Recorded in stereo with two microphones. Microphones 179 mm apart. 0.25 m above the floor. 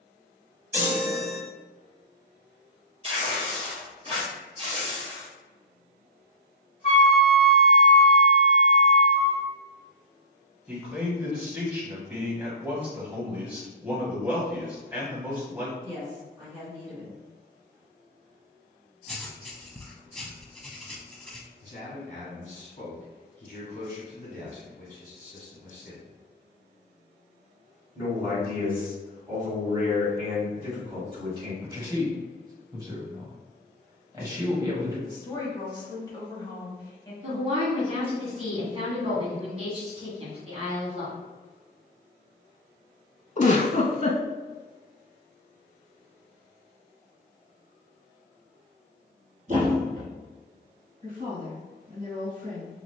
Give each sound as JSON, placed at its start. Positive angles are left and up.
{"t": 0.7, "sound": "a chime", "side_deg": -15, "distance_m": 0.8}
{"t": 3.0, "sound": "tearing paper", "side_deg": -35, "distance_m": 1.7}
{"t": 6.8, "sound": "a flute", "side_deg": 35, "distance_m": 1.1}
{"t": 10.7, "sound": "a man speaking", "side_deg": -10, "distance_m": 1.4}
{"t": 15.8, "sound": "a woman speaking", "side_deg": -15, "distance_m": 1.9}
{"t": 19.1, "sound": "writing", "side_deg": 5, "distance_m": 0.5}
{"t": 21.6, "sound": "a man speaking", "side_deg": 45, "distance_m": 1.4}
{"t": 27.9, "sound": "a man speaking", "side_deg": -25, "distance_m": 1.8}
{"t": 31.6, "sound": "a man speaking", "side_deg": -20, "distance_m": 1.0}
{"t": 35.1, "sound": "a woman speaking", "side_deg": 25, "distance_m": 1.2}
{"t": 37.2, "sound": "a woman speaking", "side_deg": -35, "distance_m": 1.6}
{"t": 43.4, "sound": "a giggle", "side_deg": 40, "distance_m": 0.5}
{"t": 49.5, "sound": "a thud", "side_deg": -45, "distance_m": 1.3}
{"t": 51.0, "sound": "a woman speaking", "side_deg": -45, "distance_m": 1.7}